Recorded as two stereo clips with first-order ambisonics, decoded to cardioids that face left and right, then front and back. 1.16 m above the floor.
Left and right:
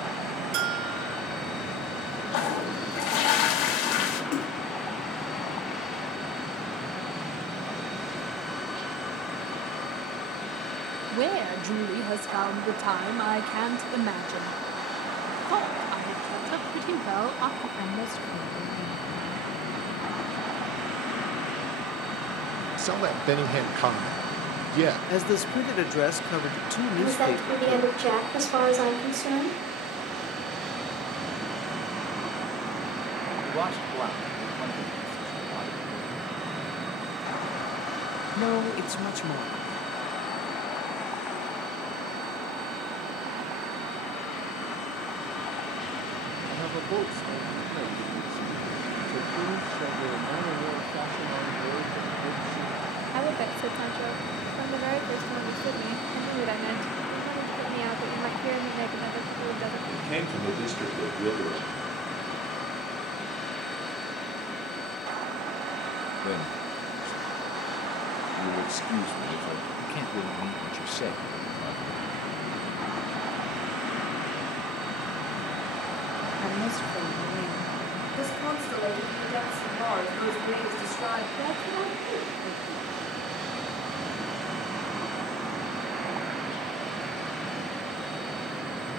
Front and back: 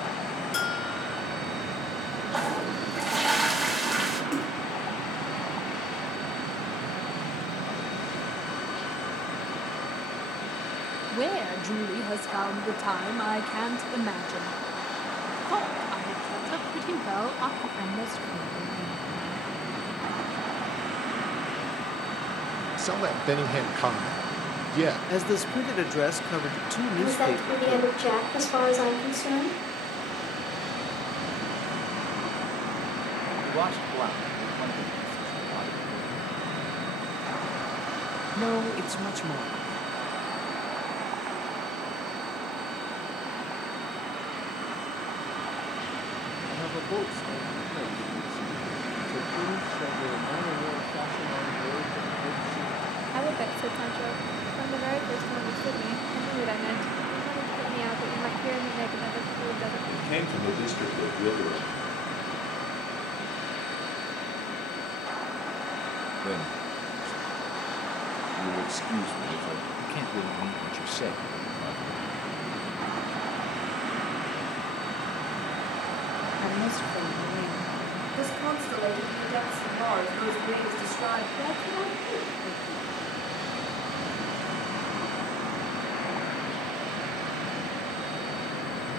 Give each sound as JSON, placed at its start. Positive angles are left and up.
{"t": 0.5, "sound": "a bell", "azimuth_deg": -60, "distance_m": 0.9}
{"t": 2.3, "sound": "a toilet flushing", "azimuth_deg": 95, "distance_m": 3.0}
{"t": 4.3, "sound": "a splash", "azimuth_deg": 95, "distance_m": 0.8}
{"t": 11.1, "sound": "a woman speaking", "azimuth_deg": -95, "distance_m": 0.8}
{"t": 17.8, "sound": "a woman speaking", "azimuth_deg": 95, "distance_m": 0.9}
{"t": 22.8, "sound": "a man speaking", "azimuth_deg": -105, "distance_m": 0.6}
{"t": 25.1, "sound": "a man speaking", "azimuth_deg": 65, "distance_m": 0.6}
{"t": 27.0, "sound": "a woman speaking", "azimuth_deg": -55, "distance_m": 4.0}
{"t": 33.5, "sound": "a man speaking", "azimuth_deg": -160, "distance_m": 1.3}
{"t": 38.4, "sound": "a man speaking", "azimuth_deg": 85, "distance_m": 0.9}
{"t": 46.5, "sound": "a man speaking", "azimuth_deg": -70, "distance_m": 1.1}
{"t": 53.1, "sound": "a woman speaking", "azimuth_deg": -115, "distance_m": 0.8}
{"t": 59.9, "sound": "a man speaking", "azimuth_deg": -15, "distance_m": 3.0}
{"t": 66.2, "sound": "a man speaking", "azimuth_deg": 95, "distance_m": 1.3}
{"t": 69.8, "sound": "a man speaking", "azimuth_deg": 45, "distance_m": 0.7}
{"t": 76.4, "sound": "a woman speaking", "azimuth_deg": 15, "distance_m": 2.5}
{"t": 78.2, "sound": "a woman speaking", "azimuth_deg": 160, "distance_m": 8.5}
{"t": 81.4, "sound": "a woman speaking", "azimuth_deg": -60, "distance_m": 2.5}